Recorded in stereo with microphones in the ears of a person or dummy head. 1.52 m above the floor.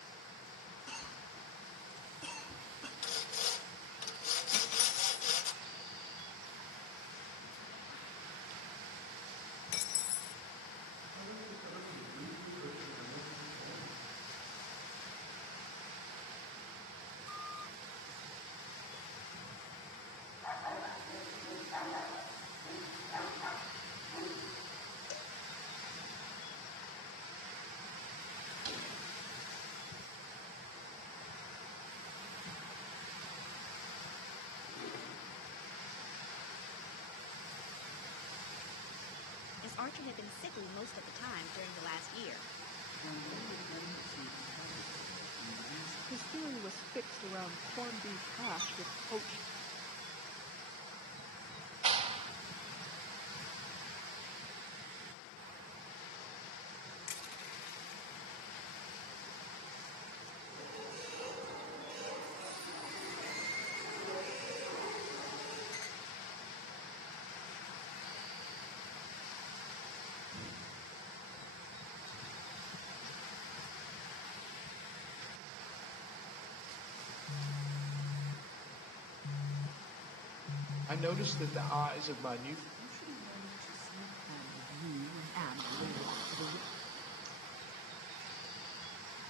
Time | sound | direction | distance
0.9 | a cough | centre (ahead or behind) | 3.5 m
3.0 | sawing | 45° left (ahead or behind) | 1.4 m
4.5 | cutlery clinking | 60° left (ahead or behind) | 1.1 m
11.1 | a man speaking | 90° right | 8 m
17.3 | a squeak | centre (ahead or behind) | 1.8 m
20.4 | a dog barking | 10° left (ahead or behind) | 3.5 m
25.1 | a cowbell | 70° left (ahead or behind) | 1.0 m
28.6 | a door slam | 50° right (ahead or behind) | 8.5 m
34.7 | a drawer | 55° left (ahead or behind) | 2.5 m
39.6 | a woman speaking | 75° left (ahead or behind) | 0.8 m
43.0 | a man speaking | 50° left (ahead or behind) | 4.5 m
46.1 | a woman speaking | 5° right (ahead or behind) | 0.6 m
48.4 | a squeak | 25° right (ahead or behind) | 1.7 m
51.8 | a clap | 30° right (ahead or behind) | 1.3 m
57.1 | crushing | 50° left (ahead or behind) | 2.5 m
60.4 | a squeak | 50° right (ahead or behind) | 8.5 m
65.7 | a clink | 20° left (ahead or behind) | 1.5 m
70.3 | an explosion | 40° right (ahead or behind) | 6.5 m
77.1 | a phone buzzing | 50° left (ahead or behind) | 0.8 m
80.9 | a man speaking | 10° right (ahead or behind) | 1.8 m
82.8 | a woman speaking | 35° right (ahead or behind) | 2.5 m
84.3 | a woman speaking | 60° right (ahead or behind) | 0.6 m
85.6 | a splash | 25° right (ahead or behind) | 4.5 m